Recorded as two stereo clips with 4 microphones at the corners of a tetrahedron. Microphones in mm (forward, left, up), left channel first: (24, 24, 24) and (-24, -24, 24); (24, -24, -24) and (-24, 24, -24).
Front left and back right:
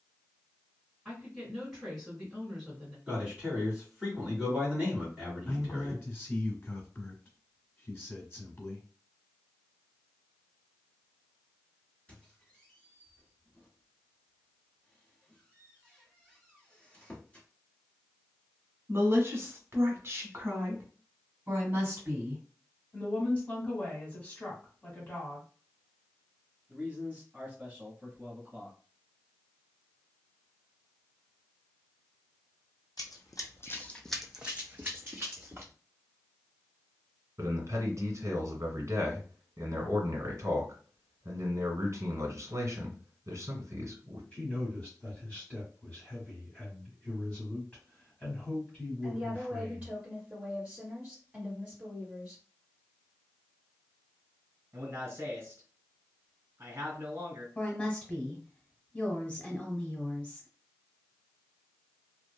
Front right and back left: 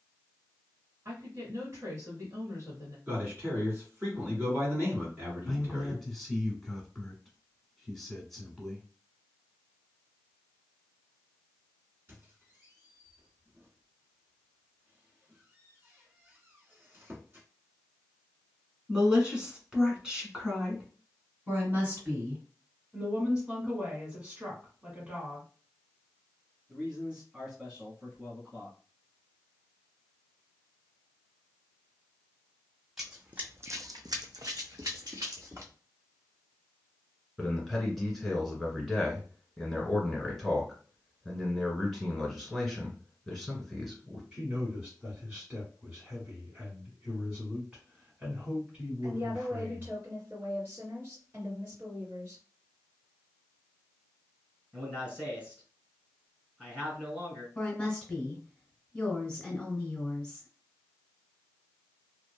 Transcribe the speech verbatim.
Scottish Terriers frequently go by the name of Aberdeen I'm glad Terrier. to see you, Cuthbert, she said simply. "Malicious sprite!" she cried. "Or I must be." And the woman slunk away as if struck, like a dog. The reasons are special for twelve o'clock. But in the petty details of every day, in their ordinary talk, and in their routine legislation, their sympathies were... She noticed that his step was heavy and irresolute, and hoped he would refrain. "And the other way betokeneth the way of sinners and of misbelievers." "And when thou sayest, I have no longer..." "Or I must be, yours and only yours."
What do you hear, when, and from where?
1.1 s a woman speaking: 145° left, 1.8 m
3.1 s a man speaking: 170° left, 1.8 m
5.5 s a man speaking: 40° left, 1.1 m
12.1 s a squeak: 105° left, 1.1 m
18.9 s a woman speaking: 150° right, 1.4 m
21.5 s a woman speaking: 175° right, 2.0 m
22.9 s a woman speaking: 85° left, 1.4 m
26.7 s a man speaking: 150° right, 1.5 m
33.0 s running footsteps: 55° left, 0.8 m; by 35.7 s 175° left, 1.6 m
37.4 s a man speaking: 140° right, 1.6 m
44.3 s a man speaking: 85° left, 1.3 m
49.0 s a woman speaking: 170° left, 1.9 m
54.7 s a man speaking: 160° right, 2 m
57.5 s a woman speaking: 10° left, 1.3 m